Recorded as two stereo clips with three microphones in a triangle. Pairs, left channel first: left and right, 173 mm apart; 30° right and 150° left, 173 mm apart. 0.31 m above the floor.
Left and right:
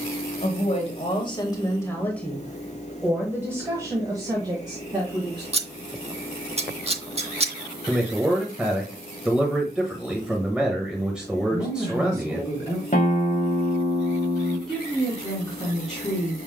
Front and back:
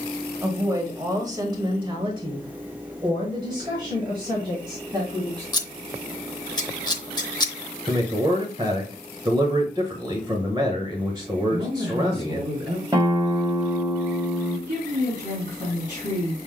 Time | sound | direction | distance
0.4 | a woman speaking | 85° left | 1.4 m
5.5 | scissors | 80° right | 0.7 m
7.9 | a man speaking | 170° right | 1.1 m
11.5 | a woman speaking | 160° right | 4 m
12.9 | a guitar | 95° left | 1.3 m
14.7 | a woman speaking | 175° left | 3 m